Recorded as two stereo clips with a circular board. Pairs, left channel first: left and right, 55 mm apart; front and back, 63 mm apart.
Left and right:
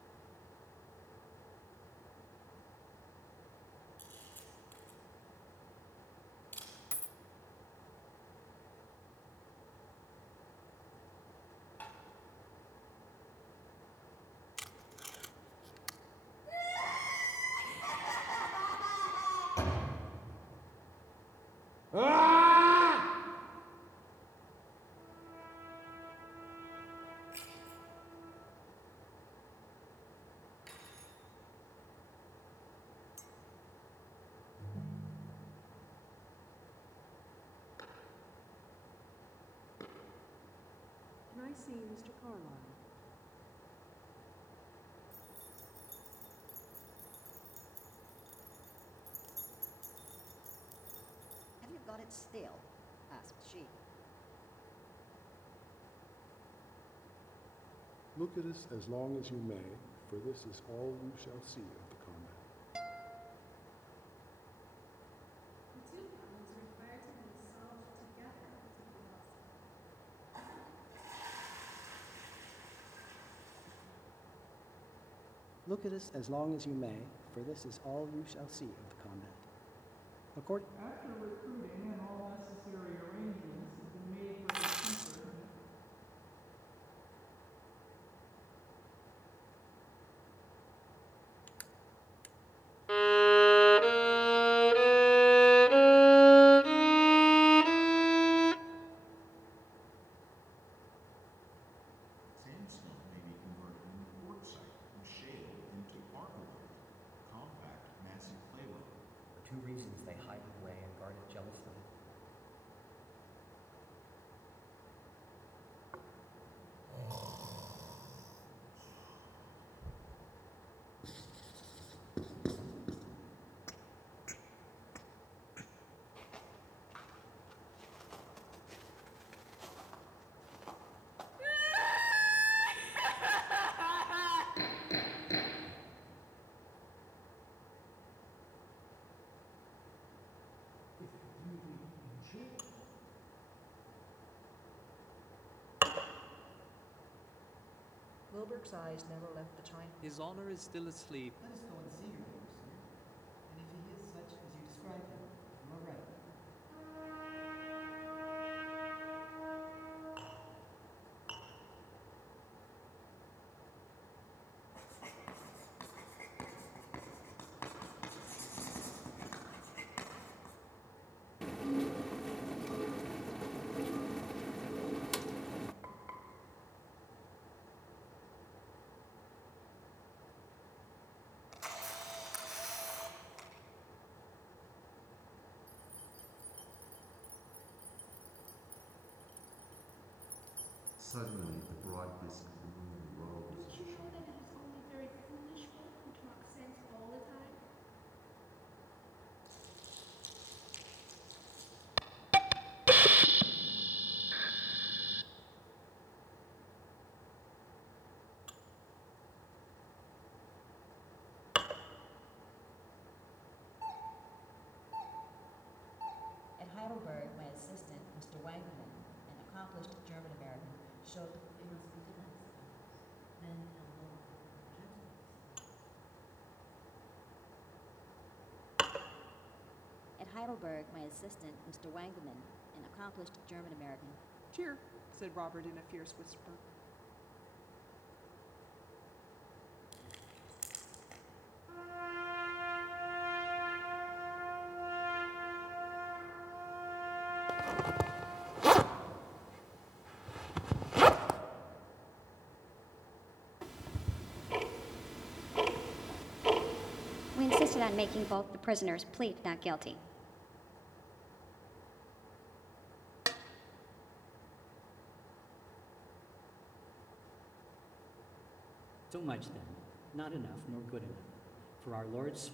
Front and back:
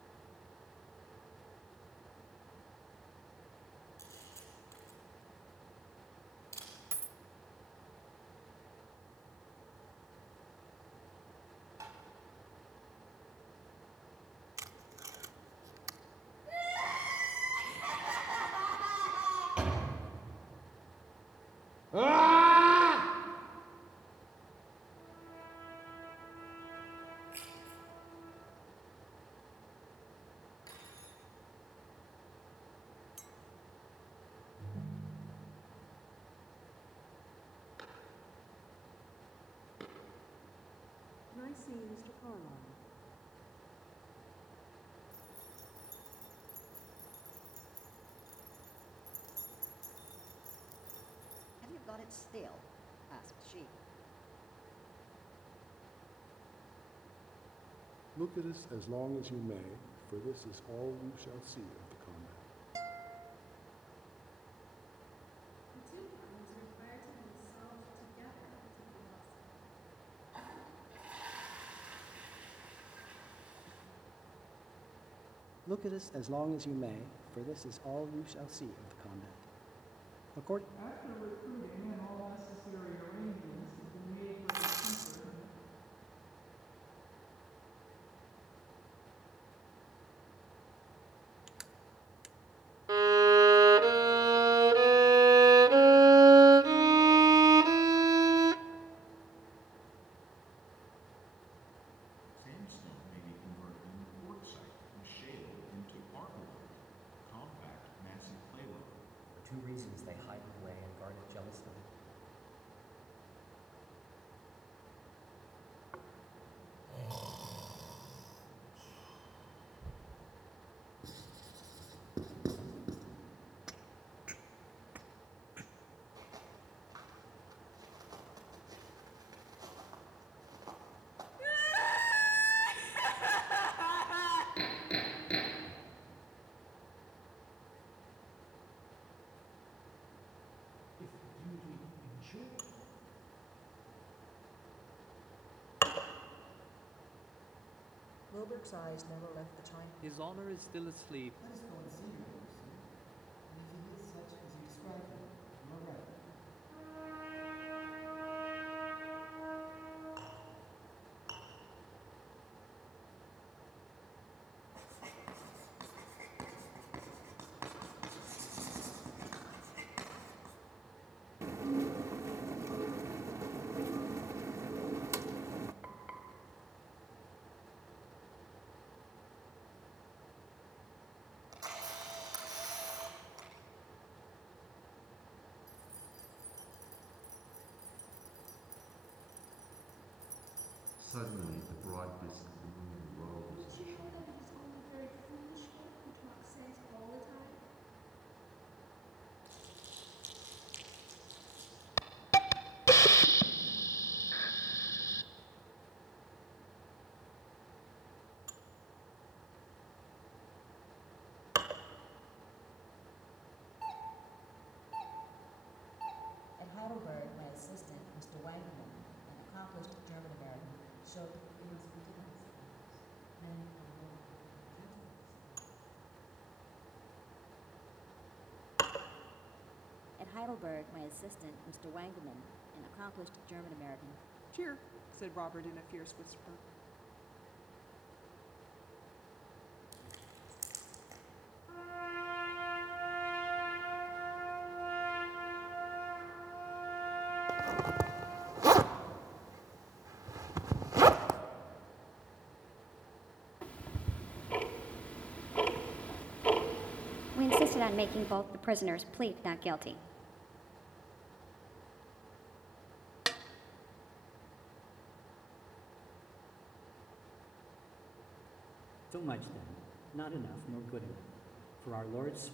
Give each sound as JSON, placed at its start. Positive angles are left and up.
{"t": 4.0, "sound": "a camera shutter", "azimuth_deg": 40, "distance_m": 5.0}
{"t": 6.9, "sound": "a dropped coin", "azimuth_deg": 130, "distance_m": 1.1}
{"t": 11.8, "sound": "tapping", "azimuth_deg": 150, "distance_m": 4.0}
{"t": 14.6, "sound": "tape being pulled", "azimuth_deg": 180, "distance_m": 0.6}
{"t": 16.5, "sound": "crying", "azimuth_deg": 110, "distance_m": 8.0}
{"t": 19.6, "sound": "a door slam", "azimuth_deg": 105, "distance_m": 7.5}
{"t": 21.9, "sound": "a scream", "azimuth_deg": -115, "distance_m": 1.5}
{"t": 24.9, "sound": "a trumpet", "azimuth_deg": -50, "distance_m": 6.0}
{"t": 27.3, "sound": "keys jangling", "azimuth_deg": -125, "distance_m": 7.5}
{"t": 30.7, "sound": "cutlery clinking", "azimuth_deg": 10, "distance_m": 7.0}
{"t": 33.2, "sound": "a clink", "azimuth_deg": -95, "distance_m": 1.4}
{"t": 34.6, "sound": "a ringtone", "azimuth_deg": 120, "distance_m": 4.0}
{"t": 37.8, "sound": "a clap", "azimuth_deg": 90, "distance_m": 6.0}
{"t": 41.3, "sound": "a woman speaking", "azimuth_deg": -10, "distance_m": 1.1}
{"t": 45.1, "sound": "keys jangling", "azimuth_deg": 0, "distance_m": 4.5}
{"t": 51.6, "sound": "a man speaking", "azimuth_deg": 40, "distance_m": 1.0}
{"t": 58.1, "sound": "a man speaking", "azimuth_deg": 135, "distance_m": 0.9}
{"t": 62.8, "sound": "a guitar", "azimuth_deg": -165, "distance_m": 0.7}
{"t": 65.7, "sound": "a woman speaking", "azimuth_deg": -50, "distance_m": 8.5}
{"t": 70.3, "sound": "a toilet flushing", "azimuth_deg": -110, "distance_m": 4.0}
{"t": 75.7, "sound": "a man speaking", "azimuth_deg": 130, "distance_m": 0.7}
{"t": 80.7, "sound": "a woman speaking", "azimuth_deg": -35, "distance_m": 4.0}
{"t": 84.5, "sound": "a dropped coin", "azimuth_deg": -160, "distance_m": 0.6}
{"t": 91.5, "sound": "crushing", "azimuth_deg": 105, "distance_m": 0.6}
{"t": 92.9, "sound": "a violin", "azimuth_deg": 165, "distance_m": 0.5}
{"t": 102.4, "sound": "a man speaking", "azimuth_deg": -55, "distance_m": 4.0}
{"t": 109.4, "sound": "a man speaking", "azimuth_deg": -145, "distance_m": 3.5}
{"t": 115.9, "sound": "snoring", "azimuth_deg": -90, "distance_m": 1.3}
{"t": 121.0, "sound": "writing", "azimuth_deg": 170, "distance_m": 2.5}
{"t": 123.7, "sound": "footsteps", "azimuth_deg": 100, "distance_m": 0.9}
{"t": 126.2, "sound": "footsteps", "azimuth_deg": 160, "distance_m": 5.0}
{"t": 131.4, "sound": "crying", "azimuth_deg": -40, "distance_m": 1.7}
{"t": 134.6, "sound": "hammering", "azimuth_deg": 75, "distance_m": 3.0}
{"t": 141.0, "sound": "a man speaking", "azimuth_deg": 85, "distance_m": 6.5}
{"t": 142.6, "sound": "dishes clattering", "azimuth_deg": -45, "distance_m": 1.7}
{"t": 148.3, "sound": "a woman speaking", "azimuth_deg": -20, "distance_m": 2.0}
{"t": 150.0, "sound": "a man speaking", "azimuth_deg": -165, "distance_m": 0.6}
{"t": 151.4, "sound": "a man speaking", "azimuth_deg": -15, "distance_m": 5.5}
{"t": 156.7, "sound": "a trumpet", "azimuth_deg": -125, "distance_m": 9.0}
{"t": 160.2, "sound": "a clink", "azimuth_deg": -150, "distance_m": 4.0}
{"t": 164.8, "sound": "writing", "azimuth_deg": 135, "distance_m": 4.5}
{"t": 171.4, "sound": "dishes clattering", "azimuth_deg": 175, "distance_m": 0.7}
{"t": 175.8, "sound": "frying", "azimuth_deg": -115, "distance_m": 2.5}
{"t": 181.5, "sound": "a camera shutter", "azimuth_deg": -170, "distance_m": 5.5}
{"t": 185.7, "sound": "keys jangling", "azimuth_deg": 30, "distance_m": 3.0}
{"t": 191.0, "sound": "a man speaking", "azimuth_deg": -115, "distance_m": 4.5}
{"t": 193.5, "sound": "a woman speaking", "azimuth_deg": -150, "distance_m": 6.0}
{"t": 199.4, "sound": "crumpling", "azimuth_deg": -120, "distance_m": 7.5}
{"t": 202.0, "sound": "a hiss", "azimuth_deg": -35, "distance_m": 0.7}
{"t": 208.5, "sound": "dishes clattering", "azimuth_deg": -155, "distance_m": 1.1}
{"t": 213.8, "sound": "a doorbell", "azimuth_deg": -85, "distance_m": 3.5}
{"t": 216.6, "sound": "a woman speaking", "azimuth_deg": 20, "distance_m": 3.5}
{"t": 221.6, "sound": "a woman speaking", "azimuth_deg": 30, "distance_m": 9.0}
{"t": 225.6, "sound": "dishes clattering", "azimuth_deg": -15, "distance_m": 1.2}
{"t": 230.2, "sound": "a woman speaking", "azimuth_deg": 150, "distance_m": 0.8}
{"t": 234.5, "sound": "a woman speaking", "azimuth_deg": -40, "distance_m": 0.8}
{"t": 239.9, "sound": "crushing", "azimuth_deg": -160, "distance_m": 3.0}
{"t": 241.7, "sound": "a trumpet", "azimuth_deg": -55, "distance_m": 6.0}
{"t": 247.5, "sound": "a zipper", "azimuth_deg": -170, "distance_m": 0.7}
{"t": 253.6, "sound": "ticking", "azimuth_deg": -15, "distance_m": 1.3}
{"t": 257.4, "sound": "a woman speaking", "azimuth_deg": -150, "distance_m": 0.7}
{"t": 263.3, "sound": "a snare drum", "azimuth_deg": -95, "distance_m": 0.8}
{"t": 269.1, "sound": "a man speaking", "azimuth_deg": -5, "distance_m": 1.5}